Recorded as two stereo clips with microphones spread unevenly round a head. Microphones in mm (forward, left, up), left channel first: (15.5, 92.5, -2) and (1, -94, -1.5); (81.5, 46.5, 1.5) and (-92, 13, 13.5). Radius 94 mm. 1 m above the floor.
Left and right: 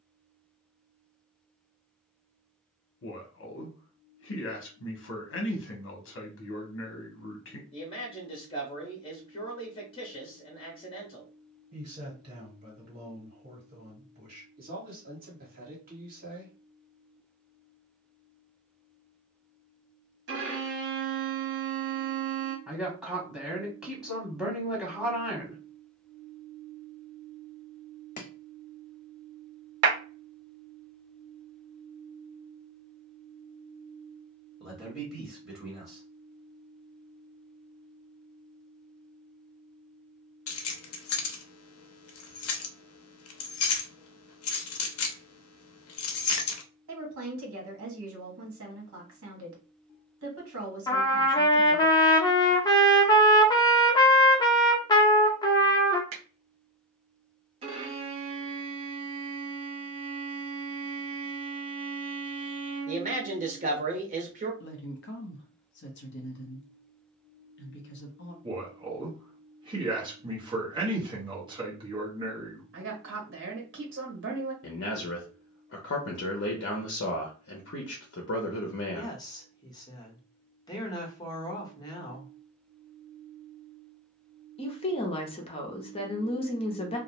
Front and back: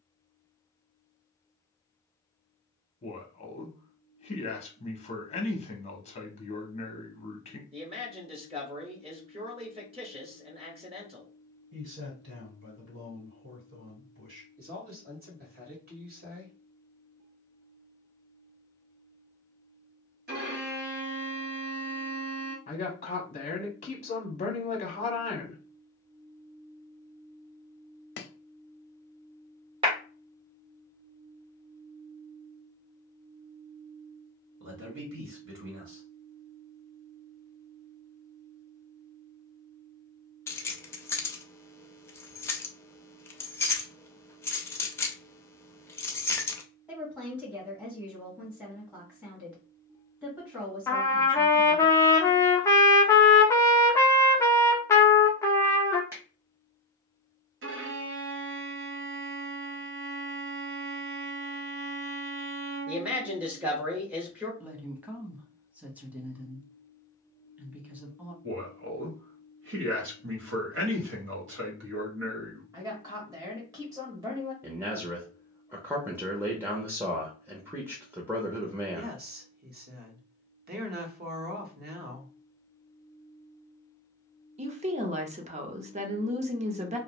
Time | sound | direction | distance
3.0 | a man speaking | 65° left | 0.7 m
7.7 | a man speaking | 140° left | 0.9 m
11.7 | a man speaking | 145° right | 1.6 m
14.6 | a man speaking | 130° right | 1.5 m
20.3 | a violin | 125° right | 1.3 m
22.7 | a woman speaking | 10° right | 0.8 m
28.2 | chopping | 35° left | 0.7 m
29.8 | a clap | 105° right | 1.1 m
34.6 | a man speaking | straight behind | 1.1 m
40.5 | keys jangling | 90° left | 0.5 m
46.9 | a woman speaking | 85° right | 1.3 m
50.9 | a trumpet | 50° left | 0.5 m
56.1 | a finger snap | 90° right | 1.3 m
57.6 | a violin | 155° right | 0.7 m
62.9 | a man speaking | 85° right | 0.9 m
64.6 | a woman speaking | 110° left | 0.8 m
68.4 | a man speaking | 160° right | 1.1 m
72.7 | a woman speaking | 95° right | 1.3 m
74.6 | a man speaking | 110° left | 0.6 m
78.9 | a woman speaking | 155° left | 0.9 m
84.6 | a woman speaking | 145° left | 0.6 m